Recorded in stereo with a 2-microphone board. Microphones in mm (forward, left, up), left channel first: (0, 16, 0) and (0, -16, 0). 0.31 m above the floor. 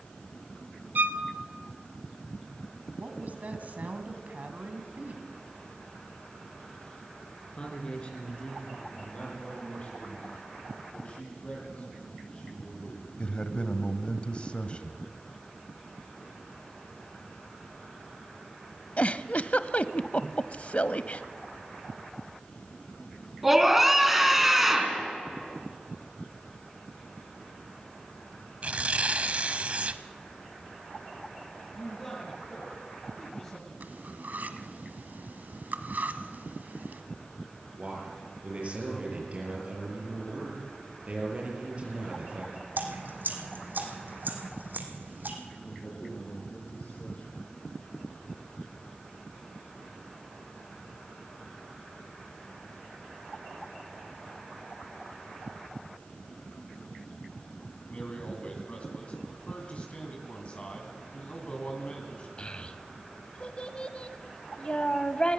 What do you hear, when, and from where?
0.9 s a violin: 80° right, 0.8 m
3.0 s a woman speaking: 55° right (ahead or behind), 2.5 m
7.5 s a man speaking: 35° left (ahead or behind), 3.5 m
8.9 s a man speaking: 35° left (ahead or behind), 10 m
13.2 s a man speaking: 35° left (ahead or behind), 1.3 m
19.0 s a giggle: 45° left (ahead or behind), 0.5 m
23.4 s a scream: 10° right (ahead or behind), 3 m
28.6 s tearing paper: 50° right (ahead or behind), 0.7 m
31.7 s a man speaking: 35° left (ahead or behind), 4 m
33.8 s cutlery clinking: 65° right (ahead or behind), 1.2 m
37.8 s a man speaking: 45° right (ahead or behind), 7 m
42.8 s dripping: 75° right (ahead or behind), 2.5 m
45.6 s a man speaking: 50° left (ahead or behind), 8.5 m
57.9 s a man speaking: 40° left (ahead or behind), 3 m
62.4 s a child speaking: 35° left (ahead or behind), 1.3 m